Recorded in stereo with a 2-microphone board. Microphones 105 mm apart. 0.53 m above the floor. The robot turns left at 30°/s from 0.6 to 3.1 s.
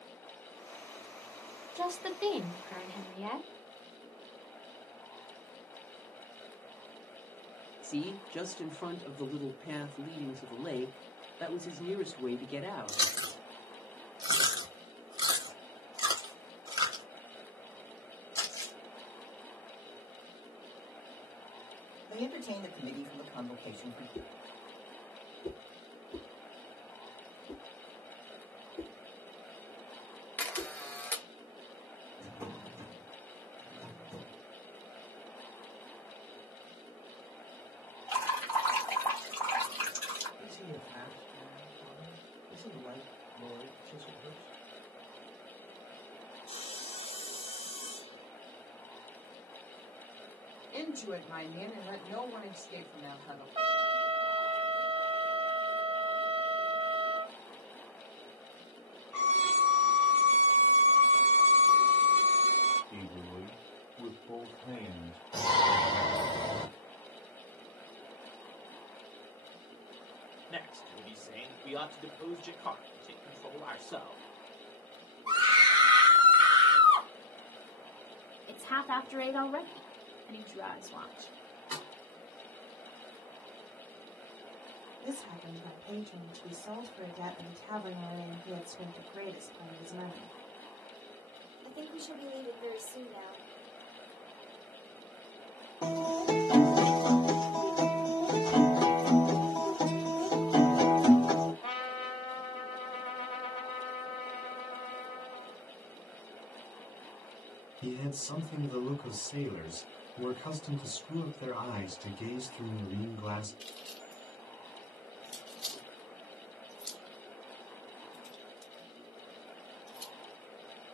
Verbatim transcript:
Just the thing, cried Henriette. See, just in front of the little path leading to the lake, that was his nearest way to get out. They entertained the committee for the convocation for you. Into it, my men, and let no one escape from that huddle. Eagerly, with both hands. Next, what he's saying, we ought to depose Jacquard and take control ourselves. It's half after eight already. And he drew out his watch. This happened by patron to be sold for a debt in a tavern wherein he had spent the greatest part of his money. I think we shall be leaving very soon now. He had something of the look of sailors who were accustomed to screw up their eyes to gaze through marine glass.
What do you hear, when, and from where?
1.8 s a woman speaking: 150° right, 0.9 m; by 3.5 s 170° left, 0.9 m
7.8 s a woman speaking: 10° left (ahead or behind), 0.7 m
12.9 s chewing: 40° right (ahead or behind), 0.9 m
18.4 s crumpling: 25° left (ahead or behind), 1.0 m
22.1 s a man speaking: 50° left (ahead or behind), 1.9 m
24.1 s a whoosh: 65° left (ahead or behind), 1.4 m
30.4 s a camera shutter: 15° left (ahead or behind), 0.7 m
32.2 s a drawer: 25° right (ahead or behind), 1.1 m
38.1 s dripping: 25° left (ahead or behind), 2.5 m
40.4 s a man speaking: 20° right (ahead or behind), 1.5 m
46.5 s sawing: 70° left (ahead or behind), 0.8 m
50.7 s a woman speaking: 20° left (ahead or behind), 1.2 m
53.5 s a trumpet: 65° right (ahead or behind), 1.3 m
59.1 s a violin: 25° left (ahead or behind), 1.6 m
62.9 s a man speaking: 15° left (ahead or behind), 1.6 m
65.3 s a shout: 45° left (ahead or behind), 2 m
70.5 s a man speaking: 10° left (ahead or behind), 0.9 m
75.3 s a scream: 40° right (ahead or behind), 0.8 m
78.5 s a woman speaking: 20° left (ahead or behind), 0.6 m
81.7 s a snare drum: 20° left (ahead or behind), 1.7 m
85.0 s a woman speaking: 35° right (ahead or behind), 1.4 m
91.6 s a woman speaking: 55° right (ahead or behind), 1.4 m
95.8 s a guitar: 45° left (ahead or behind), 1.6 m
101.6 s a trumpet: 60° left (ahead or behind), 2 m
107.8 s a man speaking: 60° left (ahead or behind), 2 m
113.6 s keys jangling: 5° left (ahead or behind), 0.7 m